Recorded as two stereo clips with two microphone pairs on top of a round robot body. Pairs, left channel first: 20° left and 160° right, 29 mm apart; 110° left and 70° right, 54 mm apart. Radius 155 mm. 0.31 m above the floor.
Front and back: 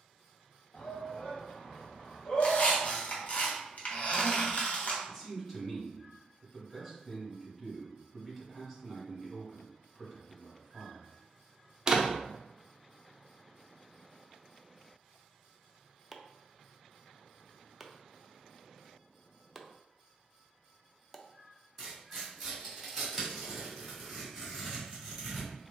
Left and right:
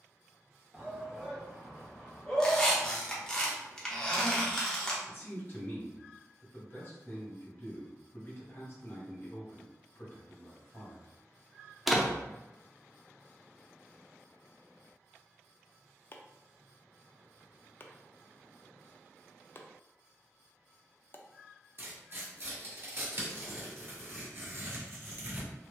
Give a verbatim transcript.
It seems to me that the best thing we could do would be to pass the night in the open, protected by fire.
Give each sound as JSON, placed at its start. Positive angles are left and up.
{"t": 0.7, "sound": "a shout", "azimuth_deg": -10, "distance_m": 1.1}
{"t": 2.4, "sound": "a squeak", "azimuth_deg": 35, "distance_m": 1.1}
{"t": 5.1, "sound": "a man speaking", "azimuth_deg": 95, "distance_m": 2.0}
{"t": 11.9, "sound": "a door slam", "azimuth_deg": -160, "distance_m": 0.7}
{"t": 16.1, "sound": "chopping", "azimuth_deg": 120, "distance_m": 0.6}
{"t": 21.8, "sound": "tearing paper", "azimuth_deg": -80, "distance_m": 1.8}